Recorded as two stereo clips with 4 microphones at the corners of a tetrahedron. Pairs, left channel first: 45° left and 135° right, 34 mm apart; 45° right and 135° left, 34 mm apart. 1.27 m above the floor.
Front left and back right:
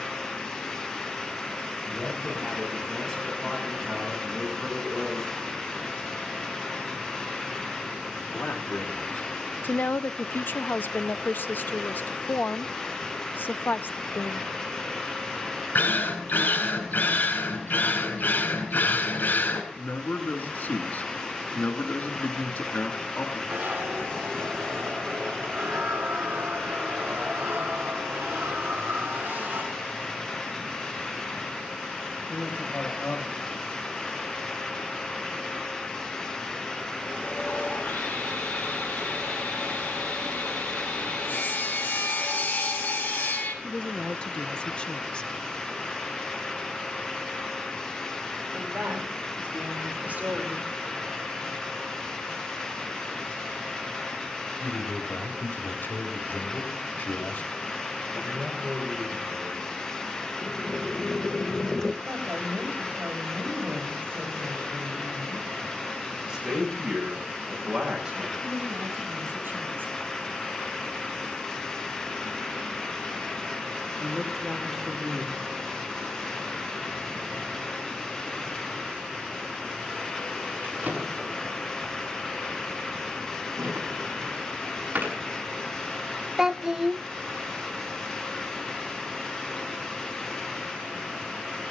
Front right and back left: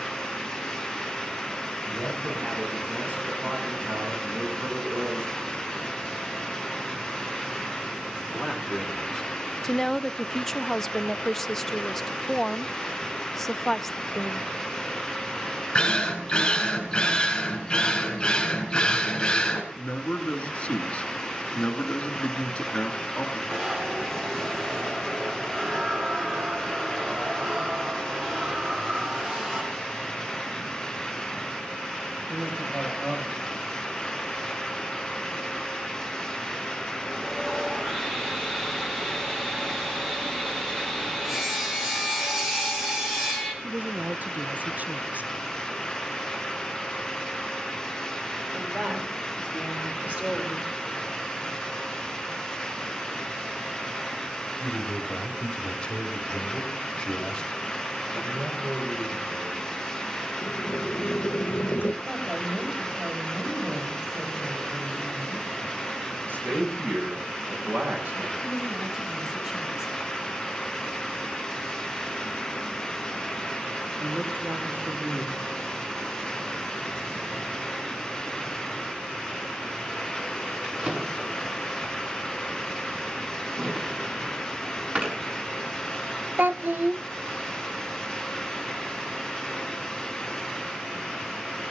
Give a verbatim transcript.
London had a defensive departing foul made pretty early. To know that the future husband of her sister was to form sufficed the queen. Never does it cease. Never does it begin to act upward. He was allowed to do as he chose. And that is the end of the story. You will go back into that terrible jungle? She asked. I do not know where it is going. But I meant to tell you anyway, said the lady. Stay here and relax. He was allowed to do as he chose. I looked round for you. Bethany.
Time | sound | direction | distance
1.9 | a man speaking | 120° left | 10 m
8.3 | a man speaking | 50° left | 4.5 m
9.6 | a woman speaking | 40° left | 0.7 m
15.8 | a drill | 25° left | 5 m
19.8 | a man speaking | 15° left | 2.5 m
23.5 | a zipper | 170° right | 6.5 m
32.3 | a man speaking | 90° left | 6.5 m
37.1 | sawing | 60° left | 6 m
43.6 | a woman speaking | 105° left | 0.9 m
48.5 | a woman speaking | straight behind | 5 m
54.6 | a man speaking | 25° left | 3 m
58.1 | a man speaking | 150° left | 4.5 m
60.4 | boiling | 25° right | 0.9 m
62.0 | a woman speaking | 160° right | 8.5 m
66.1 | a man speaking | 150° left | 8 m
68.4 | a woman speaking | 160° right | 8 m
74.0 | a woman speaking | 130° left | 2.5 m
80.6 | a drawer | 175° right | 7.5 m
86.4 | a child speaking | 150° left | 0.7 m